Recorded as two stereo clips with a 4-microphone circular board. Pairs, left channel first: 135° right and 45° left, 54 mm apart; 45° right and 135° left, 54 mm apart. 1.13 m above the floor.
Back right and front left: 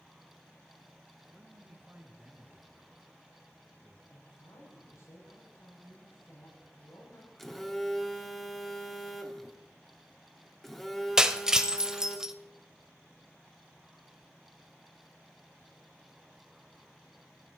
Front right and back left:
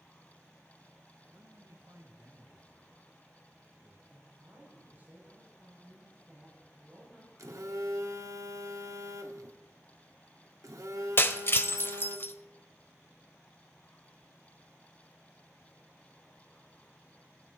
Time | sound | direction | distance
1.3 | a man speaking | 125° left | 2.5 m
4.1 | a woman speaking | 170° right | 6.5 m
7.4 | a phone buzzing | 140° left | 1.7 m
11.2 | breaking glass | 30° right | 1.1 m